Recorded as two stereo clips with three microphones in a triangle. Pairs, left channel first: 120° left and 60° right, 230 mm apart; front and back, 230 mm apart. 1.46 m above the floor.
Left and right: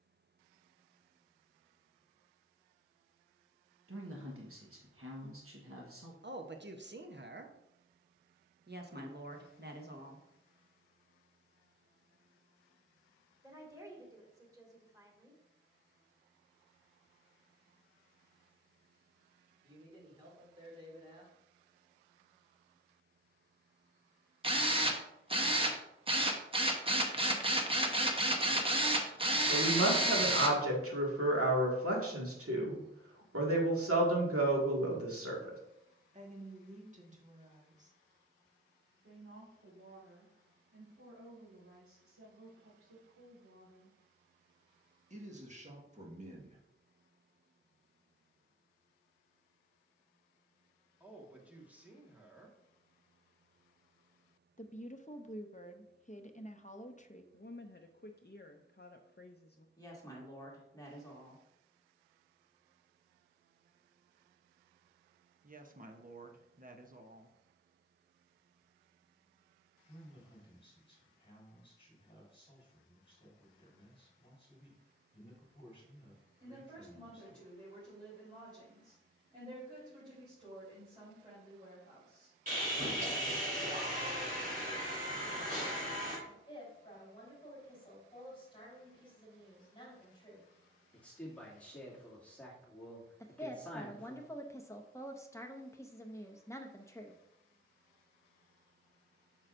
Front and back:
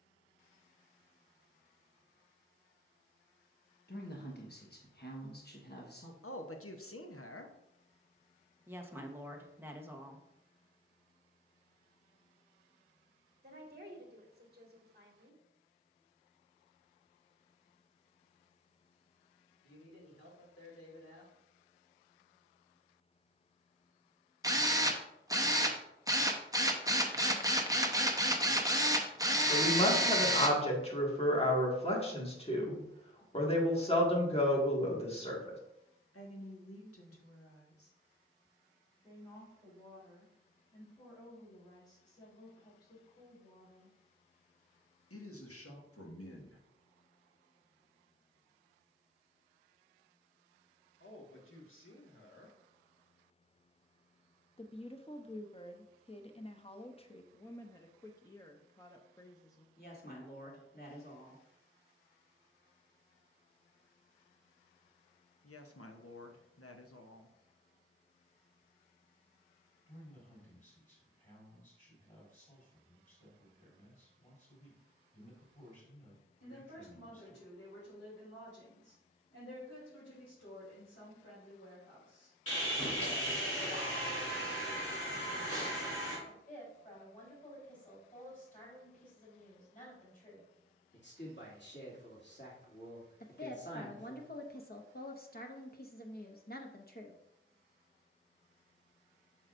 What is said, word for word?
During the hunting season, hounds should have self. Oh, but you've seen her. Yes, my lord, that is all. Then I dare you to do it, said Josie defiantly. Do you need any help up there, David asked. Well, we must have an object to refer our reflections to, or they will seldom go below the surface. Agony leaped into her eyes. Bring off the water and pour over the rice several cups of cold water. It is a shop for men. Oh, but you've seen her. The beautiful bluebird hid in a hollow tree. The woman had a quick ear and caught up phrases. Yes, my lord, that is all. Yes, my lord, that is all. During the hunting season, hounds should have sulfur mixed up with their mess once a week, in the proportion of three. In the first month or two, they were to live in lodgings, and their goods were to be stored in some friendly warehouse. Biff brought a wonderful epistle full of startling pieces of news, none of them true. It stood by a shed full of sacked wool. But Biff brought a wonderful epistle full of startling pieces of news, none of them true.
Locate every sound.
3.9 s a man speaking: 45° right, 1.3 m
6.2 s a man speaking: 20° right, 0.9 m
8.7 s a woman speaking: 100° right, 1.2 m
13.4 s a woman speaking: 135° right, 2.0 m
19.6 s a man speaking: 10° left, 2.5 m
24.4 s a drill: 110° right, 0.9 m
29.5 s a woman speaking: 65° right, 2 m
36.1 s a woman speaking: straight ahead, 1.8 m
39.0 s a woman speaking: 70° right, 3.5 m
45.1 s a man speaking: straight ahead, 1.7 m
51.0 s a man speaking: 25° left, 1.7 m
54.6 s a woman speaking: 60° left, 0.8 m
57.3 s a woman speaking: 75° left, 0.5 m
59.8 s a woman speaking: 45° left, 2 m
65.4 s a woman speaking: 5° right, 0.9 m
69.9 s a man speaking: 55° left, 4 m
76.4 s a woman speaking: 10° left, 3.5 m
82.5 s sawing: 10° right, 3.5 m
86.3 s a woman speaking: 50° left, 4 m
90.9 s a man speaking: 35° left, 2.5 m
93.2 s a woman speaking: 40° left, 0.7 m